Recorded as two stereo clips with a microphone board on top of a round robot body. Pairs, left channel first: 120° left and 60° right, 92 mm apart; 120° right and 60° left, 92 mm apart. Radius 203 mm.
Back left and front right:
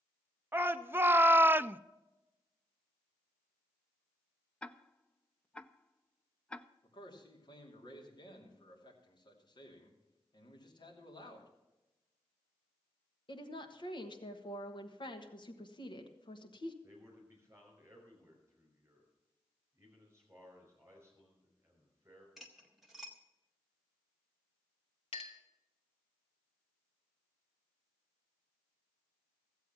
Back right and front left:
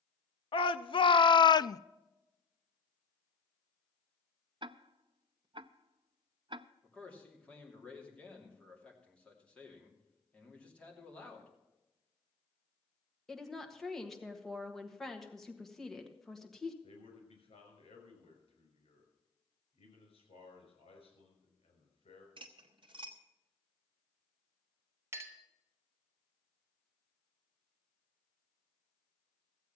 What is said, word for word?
Advance! Of course, he claimed a raise again for effecting such a saving, and we just had to allow it. It is not strange, therefore, when French was superseded for strategic. They were to be found everywhere through Europe, even as far as Iceland and the Faroe.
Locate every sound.
0.5 s a shout: 125° right, 1.0 m; by 1.8 s 115° right, 0.5 m
4.6 s ticking: 45° left, 0.7 m
6.8 s a man speaking: 160° left, 3 m
13.3 s a woman speaking: 155° left, 1.7 m
16.8 s a man speaking: 125° right, 5 m
22.4 s cutlery clinking: 25° left, 0.6 m
25.1 s a clink: 120° left, 1.1 m